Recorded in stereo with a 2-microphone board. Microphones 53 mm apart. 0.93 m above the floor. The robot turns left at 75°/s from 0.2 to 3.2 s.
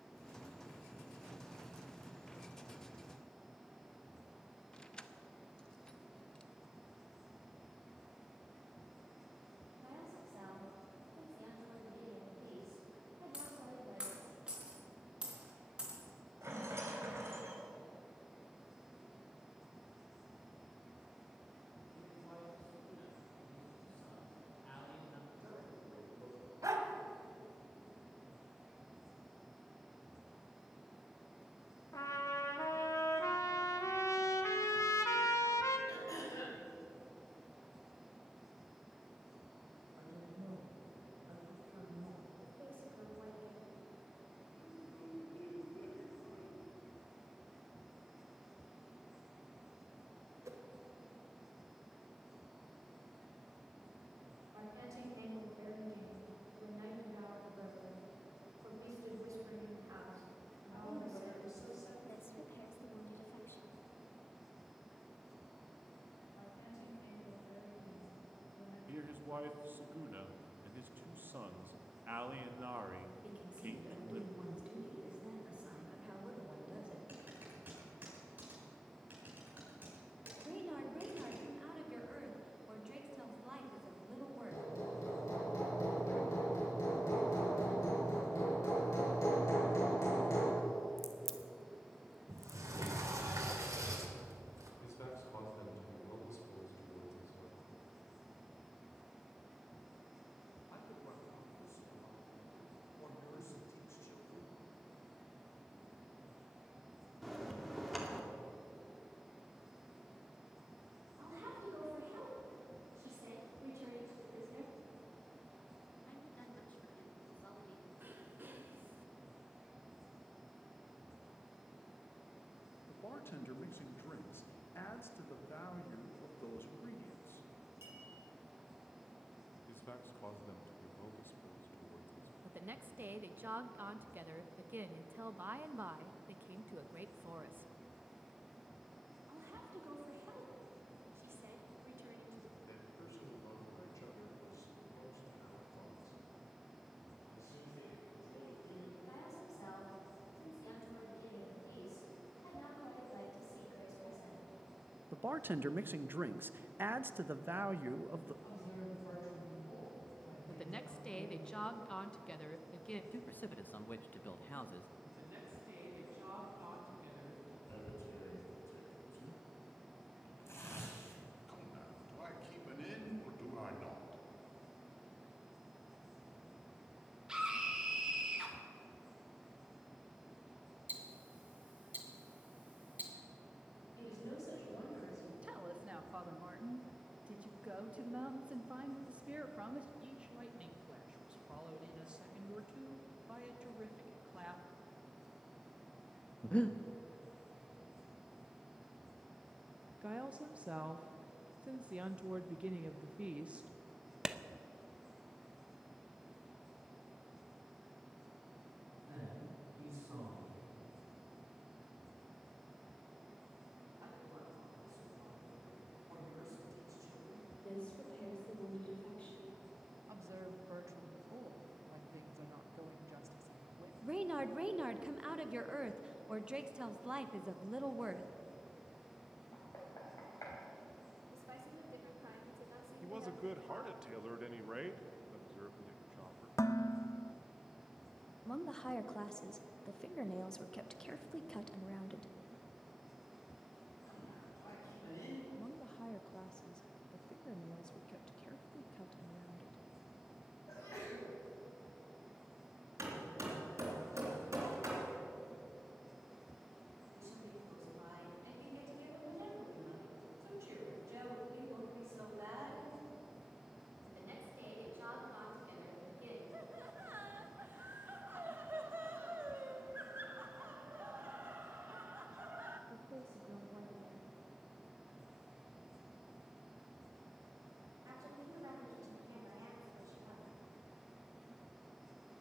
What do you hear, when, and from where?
4.7 s keys jangling: 15° left (ahead or behind), 0.7 m
9.8 s a woman speaking: 60° right (ahead or behind), 2.5 m
13.3 s a dropped coin: 15° right (ahead or behind), 4 m
16.4 s a rattle: 55° right (ahead or behind), 4 m
21.9 s a man speaking: 15° left (ahead or behind), 4 m
25.3 s a man speaking: 30° right (ahead or behind), 5.5 m
26.6 s a dog barking: 70° right (ahead or behind), 1.6 m
31.9 s a trumpet: 70° left (ahead or behind), 1.6 m
35.9 s throat clearing: 80° left, 3 m
40.0 s a woman speaking: 80° right, 5 m
42.4 s a woman speaking: 35° right (ahead or behind), 4.5 m
44.5 s a man speaking: 30° left (ahead or behind), 3 m
50.5 s a whoosh: 70° right (ahead or behind), 1.5 m
54.5 s a woman speaking: 70° right (ahead or behind), 4.5 m
60.7 s a woman speaking: 80° left, 5.5 m
62.0 s a woman speaking: 45° left (ahead or behind), 1.5 m
66.3 s a woman speaking: 80° left, 6.5 m
68.9 s a man speaking: 40° right (ahead or behind), 1.2 m
73.2 s a woman speaking: 20° right (ahead or behind), 4 m
77.1 s typing on a keyboard: 35° right (ahead or behind), 6 m
80.4 s a woman speaking: 10° right (ahead or behind), 3 m
84.5 s hammering: 60° left (ahead or behind), 7.5 m
91.0 s a crack: 5° left (ahead or behind), 1.3 m
92.3 s a sliding door: 75° right (ahead or behind), 2.5 m
94.8 s a man speaking: 55° left (ahead or behind), 3.5 m
100.7 s a man speaking: 55° left (ahead or behind), 3 m
107.2 s a bell: centre (ahead or behind), 2.5 m
111.2 s a woman speaking: 60° right (ahead or behind), 4 m
116.0 s a woman speaking: 30° left (ahead or behind), 2 m
118.0 s throat clearing: 40° right (ahead or behind), 1.3 m
122.9 s a man speaking: 40° left (ahead or behind), 1.2 m
127.8 s a clink: 50° right (ahead or behind), 4.5 m
129.7 s a man speaking: 40° left (ahead or behind), 0.9 m
132.4 s a woman speaking: 35° right (ahead or behind), 0.7 m
139.3 s a woman speaking: 45° right (ahead or behind), 2.5 m
142.6 s a man speaking: 80° left, 3 m
147.3 s a man speaking: 65° left (ahead or behind), 7 m
149.0 s a woman speaking: 80° left, 7.5 m
155.1 s a man speaking: 40° right (ahead or behind), 0.6 m
158.4 s a woman speaking: 80° left, 7.5 m
160.5 s a woman speaking: 15° left (ahead or behind), 0.8 m
163.1 s a man speaking: 30° left (ahead or behind), 0.7 m
165.0 s a woman speaking: 45° right (ahead or behind), 6 m
167.7 s tearing paper: 50° left (ahead or behind), 4.5 m
171.5 s a man speaking: 5° left (ahead or behind), 2.5 m
177.3 s a scream: 15° right (ahead or behind), 3 m
180.9 s ticking: 35° right (ahead or behind), 2 m
184.0 s a woman speaking: 80° left, 7 m
185.4 s a woman speaking: 25° right (ahead or behind), 1.4 m
190.0 s a man speaking: 15° right (ahead or behind), 1.3 m
196.4 s breathing: 20° left (ahead or behind), 0.9 m
200.0 s a woman speaking: 25° right (ahead or behind), 0.6 m
204.2 s a clap: 10° right (ahead or behind), 0.6 m
209.1 s a man speaking: 65° right (ahead or behind), 6.5 m
214.0 s a man speaking: 85° right, 6 m
217.6 s a woman speaking: 25° left (ahead or behind), 4.5 m
220.1 s a woman speaking: 60° right (ahead or behind), 1.3 m
224.0 s a woman speaking: 15° right (ahead or behind), 0.7 m
229.5 s knocking: 85° left, 4 m
231.3 s a woman speaking: 60° right (ahead or behind), 3 m
233.0 s a man speaking: 15° right (ahead or behind), 0.7 m
236.6 s dishes clattering: 65° left (ahead or behind), 0.5 m
238.4 s a woman speaking: 10° left (ahead or behind), 0.8 m
244.1 s a man speaking: 75° left (ahead or behind), 7.5 m
245.6 s a woman speaking: 15° left (ahead or behind), 0.6 m
250.7 s a sneeze: 70° left (ahead or behind), 7.5 m
253.0 s hammering: 65° right (ahead or behind), 3.5 m
257.1 s a woman speaking: 55° right (ahead or behind), 6.5 m
264.1 s a woman speaking: 35° right (ahead or behind), 6.5 m
266.5 s laughter: 40° right (ahead or behind), 0.8 m
272.9 s a woman speaking: 50° right (ahead or behind), 1.2 m
278.1 s a woman speaking: 85° right, 6 m